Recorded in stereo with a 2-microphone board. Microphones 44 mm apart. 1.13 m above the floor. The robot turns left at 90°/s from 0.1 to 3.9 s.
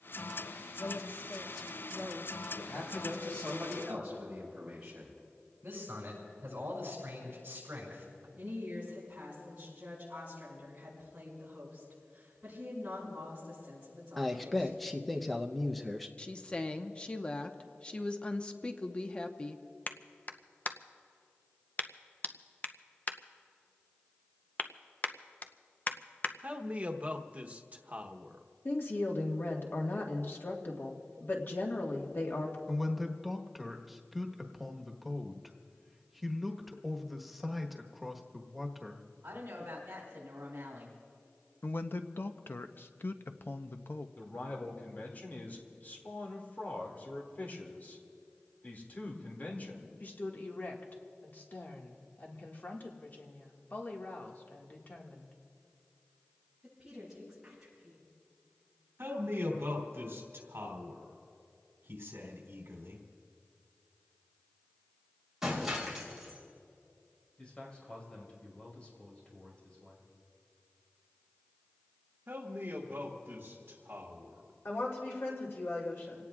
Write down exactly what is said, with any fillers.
Well, if you say it too slowly, you have to go to somebody else for the information. This sonnet has all the strange strength. Many years had passed since Judge Ostrander had played the host, but he had not lost a sense of its I expect awkwardness. she thinks I'll amuse her. She sang, she laughed, she was unspeakably happy. Tell me about this tower. Things yielding rent are not indestructible, but generally they are. When the doctor stood upon the boat, he looked over the side across the water. I don't know about that, said Nora Malley. When the doctor stood upon the boat, The rival convention is spawn of frogs or of fishes. These two conventions He stood erect and stern and confronted Virginia, fully roused and determined. That Peter takes atropine. Tell me about this tower, he said eagerly. These facts caused them to be well disposed towards his wife. Tell me about this tower. I want to be friends with you, Alyosha.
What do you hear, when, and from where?
0.8 s a woman speaking: 80° left, 0.9 m; by 2.4 s 65° right, 0.9 m
2.5 s a man speaking: 95° left, 5.5 m; by 5.1 s 25° right, 5.5 m
5.6 s a man speaking: 50° right (ahead or behind), 6 m
8.4 s a woman speaking: 35° right (ahead or behind), 6 m
14.2 s a man speaking: centre (ahead or behind), 0.8 m
16.2 s a woman speaking: 25° left (ahead or behind), 0.8 m
19.9 s a clap: 35° left (ahead or behind), 0.6 m
26.4 s a man speaking: 35° right (ahead or behind), 1.0 m
28.6 s a woman speaking: 55° left (ahead or behind), 1.7 m
32.7 s a man speaking: centre (ahead or behind), 1.3 m
39.2 s a woman speaking: 75° right (ahead or behind), 2 m
41.6 s a man speaking: 50° left (ahead or behind), 0.7 m
44.2 s a man speaking: 40° left (ahead or behind), 2.5 m
50.0 s a woman speaking: 45° left (ahead or behind), 1.8 m
56.6 s a woman speaking: 15° right (ahead or behind), 6.5 m
59.0 s a man speaking: 65° right (ahead or behind), 3.5 m
65.4 s breaking glass: 10° right (ahead or behind), 3.5 m
67.4 s a man speaking: 25° left (ahead or behind), 5 m
72.3 s a man speaking: 55° right (ahead or behind), 1.6 m
74.7 s a woman speaking: 60° left (ahead or behind), 3.5 m